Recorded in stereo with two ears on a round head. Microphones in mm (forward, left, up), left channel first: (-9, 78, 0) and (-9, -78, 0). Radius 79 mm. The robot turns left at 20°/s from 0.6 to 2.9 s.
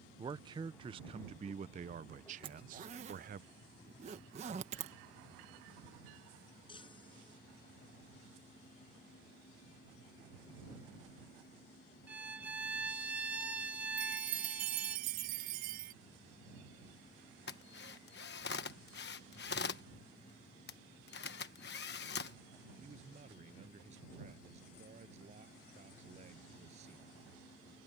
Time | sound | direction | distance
0.2 | a man speaking | 35° right | ?
2.4 | a zipper | 30° right (ahead or behind) | ?
6.7 | a chime | 30° left (ahead or behind) | ?
12.1 | a violin | 10° right (ahead or behind) | ?
14.0 | a chime | 60° right (ahead or behind) | ?
17.5 | a drill | 65° left (ahead or behind) | ?
22.8 | a man speaking | 40° right (ahead or behind) | ?